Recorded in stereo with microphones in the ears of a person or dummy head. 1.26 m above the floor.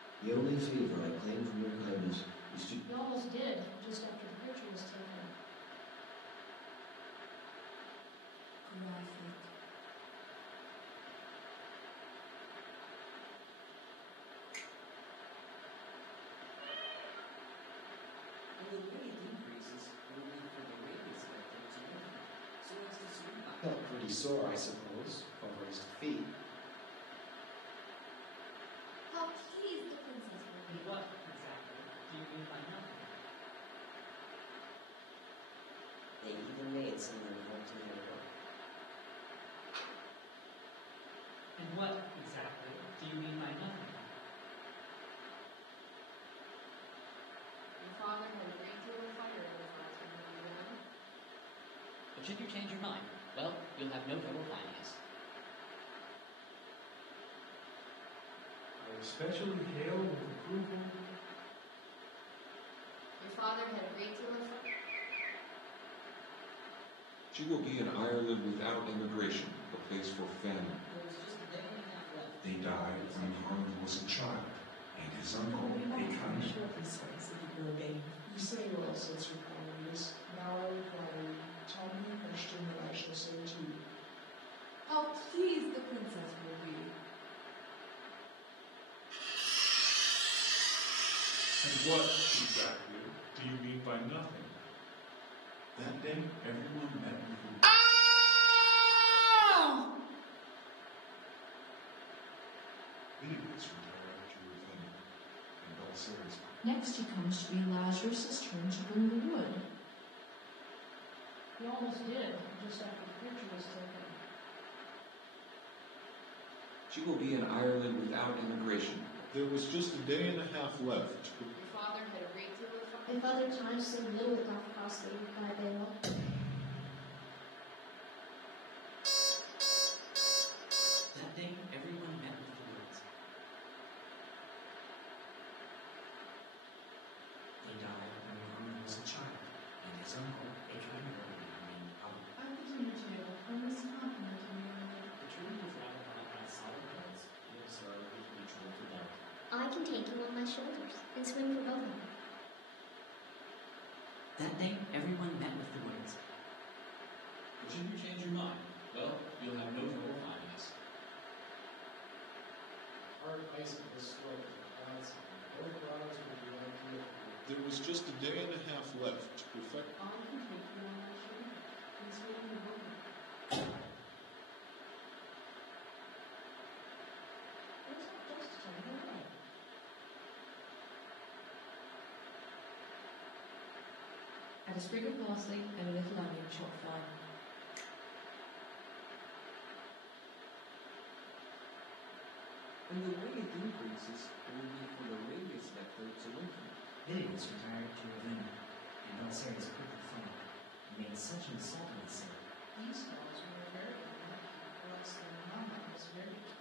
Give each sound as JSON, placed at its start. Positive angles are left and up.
{"t": 0.2, "sound": "a man speaking", "side_deg": 80, "distance_m": 1.5}
{"t": 2.9, "sound": "a woman speaking", "side_deg": 85, "distance_m": 1.3}
{"t": 8.7, "sound": "a woman speaking", "side_deg": 70, "distance_m": 1.3}
{"t": 14.5, "sound": "a finger snap", "side_deg": 0, "distance_m": 2.0}
{"t": 16.6, "sound": "a cat meowing", "side_deg": -50, "distance_m": 0.9}
{"t": 18.6, "sound": "a man speaking", "side_deg": -45, "distance_m": 0.7}
{"t": 23.6, "sound": "a man speaking", "side_deg": 10, "distance_m": 1.3}
{"t": 29.1, "sound": "a woman speaking", "side_deg": 75, "distance_m": 1.0}
{"t": 30.7, "sound": "a man speaking", "side_deg": 20, "distance_m": 1.4}
{"t": 36.2, "sound": "a man speaking", "side_deg": 65, "distance_m": 1.0}
{"t": 39.7, "sound": "tapping", "side_deg": -20, "distance_m": 1.6}
{"t": 41.6, "sound": "a man speaking", "side_deg": 55, "distance_m": 1.6}
{"t": 47.8, "sound": "a woman speaking", "side_deg": -80, "distance_m": 0.5}
{"t": 52.2, "sound": "a man speaking", "side_deg": 10, "distance_m": 0.6}
{"t": 58.8, "sound": "a man speaking", "side_deg": -5, "distance_m": 1.3}
{"t": 63.2, "sound": "a woman speaking", "side_deg": 70, "distance_m": 1.3}
{"t": 64.6, "sound": "a bird", "side_deg": -5, "distance_m": 1.3}
{"t": 67.3, "sound": "a man speaking", "side_deg": 45, "distance_m": 0.6}
{"t": 70.9, "sound": "a man speaking", "side_deg": 40, "distance_m": 1.7}
{"t": 72.4, "sound": "a man speaking", "side_deg": 45, "distance_m": 1.7}
{"t": 75.5, "sound": "a woman speaking", "side_deg": 70, "distance_m": 1.8}
{"t": 78.3, "sound": "a woman speaking", "side_deg": 10, "distance_m": 1.8}
{"t": 84.9, "sound": "a woman speaking", "side_deg": -55, "distance_m": 1.1}
{"t": 89.1, "sound": "cutlery clinking", "side_deg": -60, "distance_m": 0.8}
{"t": 91.6, "sound": "a man speaking", "side_deg": 70, "distance_m": 0.9}
{"t": 95.8, "sound": "a man speaking", "side_deg": -25, "distance_m": 1.7}
{"t": 97.6, "sound": "a scream", "side_deg": -30, "distance_m": 0.6}
{"t": 103.2, "sound": "a man speaking", "side_deg": 10, "distance_m": 0.9}
{"t": 106.6, "sound": "a woman speaking", "side_deg": 15, "distance_m": 0.6}
{"t": 111.6, "sound": "a woman speaking", "side_deg": 25, "distance_m": 0.7}
{"t": 116.9, "sound": "a man speaking", "side_deg": -40, "distance_m": 0.7}
{"t": 119.3, "sound": "a man speaking", "side_deg": -10, "distance_m": 0.5}
{"t": 121.5, "sound": "a woman speaking", "side_deg": 35, "distance_m": 1.1}
{"t": 123.1, "sound": "a woman speaking", "side_deg": 70, "distance_m": 0.7}
{"t": 126.0, "sound": "a thud", "side_deg": 10, "distance_m": 1.9}
{"t": 129.1, "sound": "an alarm clock", "side_deg": -40, "distance_m": 1.1}
{"t": 131.1, "sound": "a man speaking", "side_deg": -45, "distance_m": 0.9}
{"t": 137.6, "sound": "a man speaking", "side_deg": 70, "distance_m": 1.4}
{"t": 142.4, "sound": "a woman speaking", "side_deg": 10, "distance_m": 1.1}
{"t": 145.2, "sound": "a man speaking", "side_deg": -5, "distance_m": 1.3}
{"t": 149.5, "sound": "a woman speaking", "side_deg": 50, "distance_m": 0.6}
{"t": 154.4, "sound": "a man speaking", "side_deg": 55, "distance_m": 0.7}
{"t": 157.6, "sound": "a man speaking", "side_deg": 60, "distance_m": 1.9}
{"t": 163.0, "sound": "a man speaking", "side_deg": 85, "distance_m": 2.0}
{"t": 167.5, "sound": "a man speaking", "side_deg": -50, "distance_m": 0.6}
{"t": 170.0, "sound": "a woman speaking", "side_deg": 40, "distance_m": 1.5}
{"t": 173.5, "sound": "a door slam", "side_deg": 25, "distance_m": 1.0}
{"t": 177.9, "sound": "a woman speaking", "side_deg": 15, "distance_m": 1.0}
{"t": 184.7, "sound": "a woman speaking", "side_deg": 35, "distance_m": 0.6}
{"t": 187.8, "sound": "a finger snap", "side_deg": 20, "distance_m": 0.6}
{"t": 192.9, "sound": "a man speaking", "side_deg": 0, "distance_m": 0.5}
{"t": 197.0, "sound": "a man speaking", "side_deg": 50, "distance_m": 2.0}
{"t": 202.8, "sound": "a woman speaking", "side_deg": 60, "distance_m": 1.2}